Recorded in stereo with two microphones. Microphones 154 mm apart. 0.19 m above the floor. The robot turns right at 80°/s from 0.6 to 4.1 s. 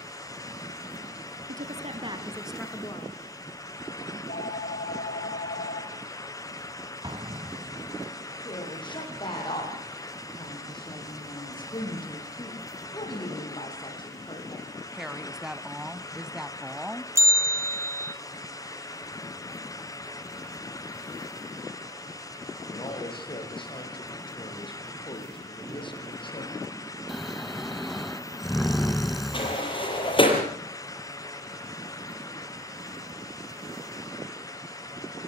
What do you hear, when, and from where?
1.5 s a woman speaking: 85° right, 2.5 m; by 3.2 s 50° left, 2.5 m
4.1 s a phone ringing: 85° left, 4.5 m
7.0 s an explosion: 30° right (ahead or behind), 1.9 m
8.4 s a woman speaking: 30° left (ahead or behind), 9 m
14.9 s a woman speaking: 5° right (ahead or behind), 1.1 m
17.1 s a bell: 20° right (ahead or behind), 1.4 m
22.7 s a man speaking: 35° left (ahead or behind), 8 m
27.1 s snoring: centre (ahead or behind), 0.7 m
29.3 s a sliding door: 35° left (ahead or behind), 6 m